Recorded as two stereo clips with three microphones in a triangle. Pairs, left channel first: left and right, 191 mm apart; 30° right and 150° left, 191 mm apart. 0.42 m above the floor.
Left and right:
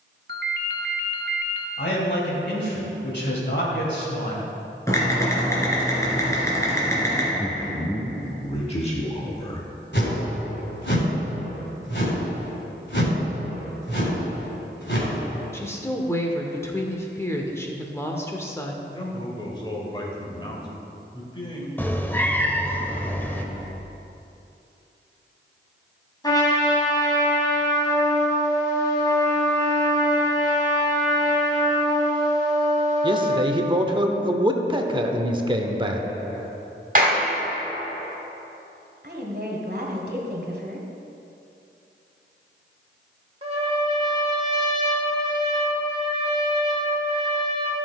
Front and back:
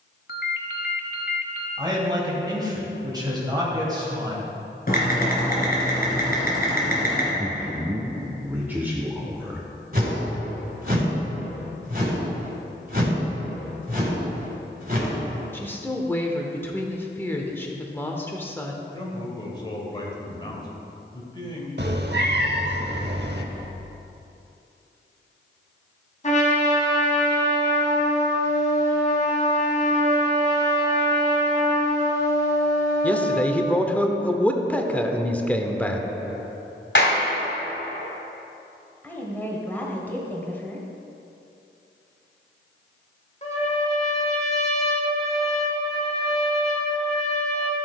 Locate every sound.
0.3 s a ringtone: 60° right, 1.3 m
1.8 s a man speaking: 85° left, 2.5 m
4.9 s typing on a keyboard: 15° left, 3 m
7.4 s a man speaking: 80° left, 1.1 m
9.9 s a whoosh: 110° left, 3.5 m
15.5 s a woman speaking: 30° left, 1.0 m
18.9 s a man speaking: 30° left, 2 m
21.8 s a cat meowing: 170° left, 0.8 m
26.2 s a trumpet: 20° left, 3 m
33.0 s a man speaking: 105° right, 0.8 m
37.0 s a clap: 45° right, 2.5 m
39.0 s a woman speaking: 110° right, 2.0 m
43.4 s a trumpet: 55° right, 1.4 m